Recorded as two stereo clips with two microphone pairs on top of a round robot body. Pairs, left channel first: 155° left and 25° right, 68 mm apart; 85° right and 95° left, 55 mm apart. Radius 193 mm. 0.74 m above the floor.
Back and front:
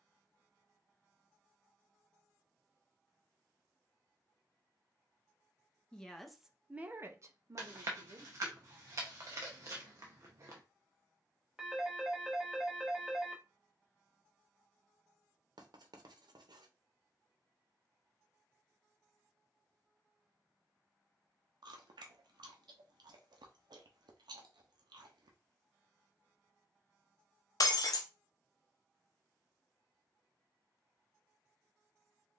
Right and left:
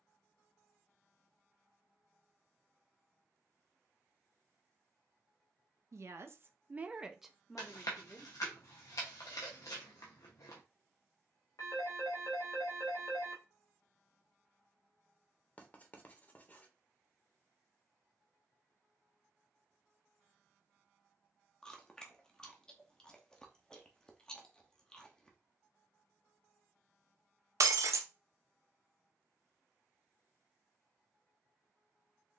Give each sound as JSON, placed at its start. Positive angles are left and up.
{"t": 5.9, "sound": "a woman speaking", "azimuth_deg": 80, "distance_m": 0.9}
{"t": 7.6, "sound": "chewing", "azimuth_deg": -75, "distance_m": 0.6}
{"t": 11.6, "sound": "a phone ringing", "azimuth_deg": -110, "distance_m": 0.8}
{"t": 15.6, "sound": "writing", "azimuth_deg": -25, "distance_m": 0.9}
{"t": 21.6, "sound": "chewing", "azimuth_deg": -10, "distance_m": 0.6}
{"t": 27.6, "sound": "breaking glass", "azimuth_deg": 120, "distance_m": 0.5}